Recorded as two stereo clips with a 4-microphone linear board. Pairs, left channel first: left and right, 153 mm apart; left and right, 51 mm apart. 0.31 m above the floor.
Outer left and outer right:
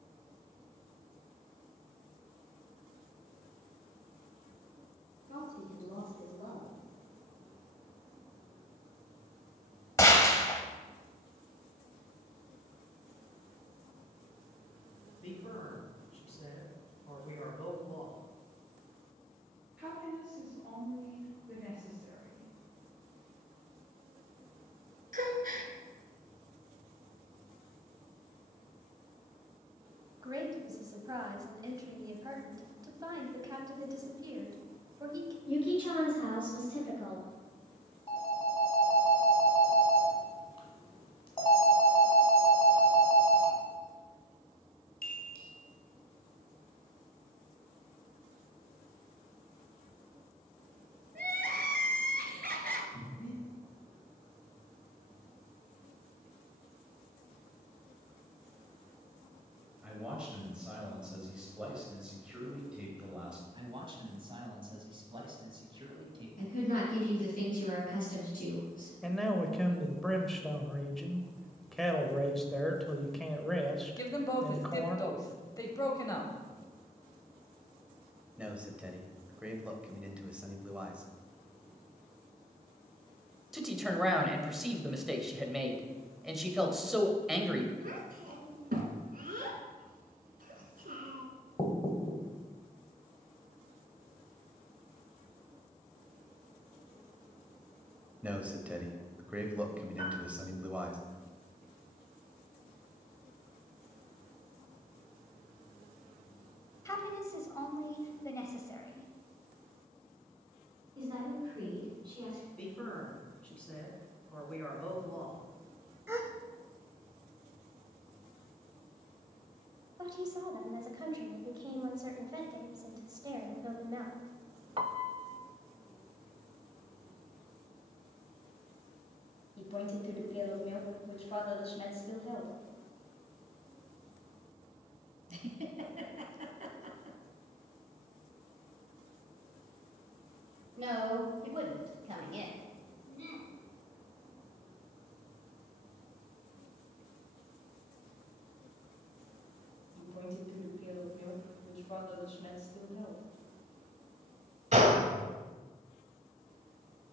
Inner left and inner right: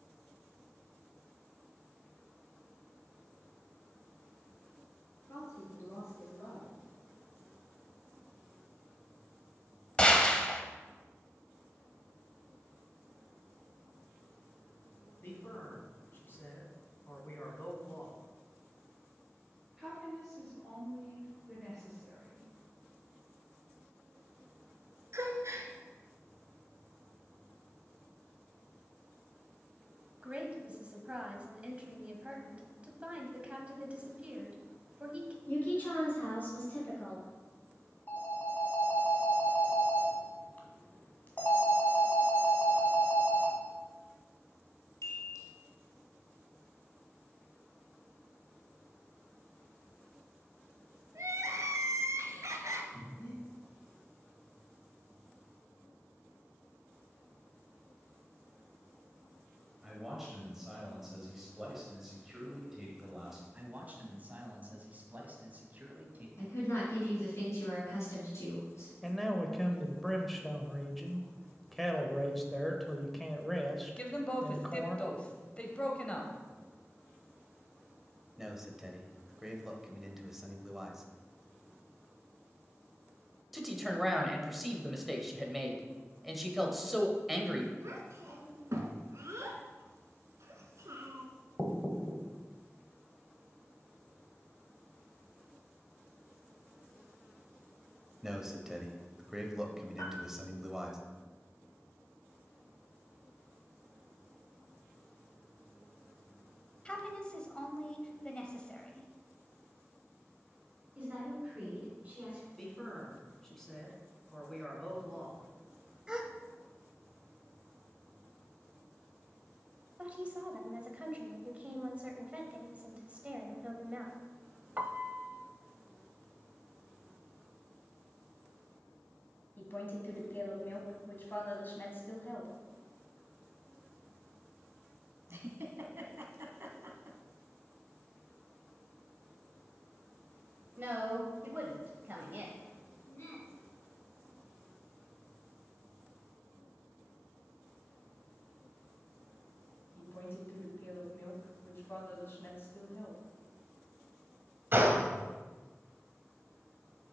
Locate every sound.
5.3 s a woman speaking: 60° left (ahead or behind), 4 m
10.0 s a gunshot: 20° left (ahead or behind), 1.0 m
15.2 s a man speaking: 45° left (ahead or behind), 2 m
19.8 s a woman speaking: 5° right (ahead or behind), 4 m
25.1 s a gasp: 65° right (ahead or behind), 1.1 m
30.2 s a woman speaking: 25° right (ahead or behind), 1.5 m
35.5 s a woman speaking: 35° left (ahead or behind), 4 m
38.1 s a phone ringing: 35° left (ahead or behind), 1.5 m
45.0 s a chime: 80° left, 1.1 m
51.1 s crying: 90° right, 0.9 m
52.9 s breathing: 65° left (ahead or behind), 4 m
59.8 s a man speaking: 5° right (ahead or behind), 1.6 m
63.5 s a man speaking: 35° right (ahead or behind), 1.8 m
66.4 s a woman speaking: 65° left (ahead or behind), 4 m
69.0 s a man speaking: centre (ahead or behind), 0.9 m
74.0 s a man speaking: 25° left (ahead or behind), 1.3 m
78.4 s a man speaking: 5° right (ahead or behind), 1.1 m
83.5 s a man speaking: centre (ahead or behind), 1.0 m
87.8 s a child speaking: 70° right (ahead or behind), 1.8 m
91.6 s knocking: 35° left (ahead or behind), 1.1 m
98.2 s a man speaking: 10° right (ahead or behind), 1.1 m
100.0 s a piano: 85° left, 1.9 m
106.8 s a woman speaking: 20° left (ahead or behind), 1.2 m
111.0 s a woman speaking: 25° right (ahead or behind), 3.5 m
112.5 s a man speaking: 10° left (ahead or behind), 2.5 m
116.1 s a gasp: 15° right (ahead or behind), 0.8 m
120.0 s a woman speaking: 30° right (ahead or behind), 1.3 m
124.8 s a piano: 35° right (ahead or behind), 0.5 m
129.6 s a woman speaking: 40° left (ahead or behind), 2 m
135.3 s a giggle: 55° right (ahead or behind), 1.1 m
140.8 s a woman speaking: 40° right (ahead or behind), 1.2 m
143.0 s a woman speaking: 50° left (ahead or behind), 3.5 m
149.9 s a woman speaking: 50° left (ahead or behind), 2.5 m
154.7 s a gunshot: 50° right (ahead or behind), 1.0 m